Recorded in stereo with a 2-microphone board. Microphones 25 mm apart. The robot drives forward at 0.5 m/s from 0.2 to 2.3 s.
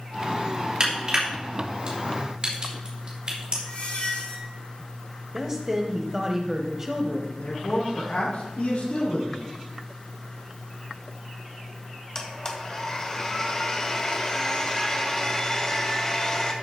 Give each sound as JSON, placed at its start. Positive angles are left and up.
{"t": 0.8, "sound": "crushing", "side_deg": -30, "distance_m": 3.5}
{"t": 3.6, "sound": "a squeak", "side_deg": 70, "distance_m": 4.0}
{"t": 5.3, "sound": "a woman speaking", "side_deg": -25, "distance_m": 1.0}
{"t": 7.4, "sound": "a man speaking", "side_deg": 75, "distance_m": 3.5}
{"t": 12.2, "sound": "a blender", "side_deg": 25, "distance_m": 1.6}